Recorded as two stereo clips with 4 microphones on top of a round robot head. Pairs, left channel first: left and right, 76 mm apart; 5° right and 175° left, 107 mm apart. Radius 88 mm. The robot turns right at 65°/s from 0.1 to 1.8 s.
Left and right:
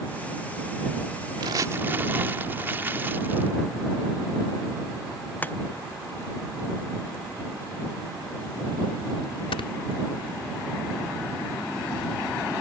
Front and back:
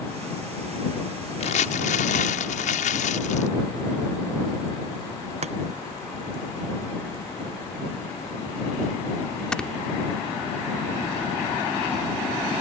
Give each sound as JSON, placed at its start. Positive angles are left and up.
{"t": 1.4, "sound": "crumpling", "azimuth_deg": -45}
{"t": 5.4, "sound": "chopping", "azimuth_deg": 160}
{"t": 9.5, "sound": "snoring", "azimuth_deg": 80}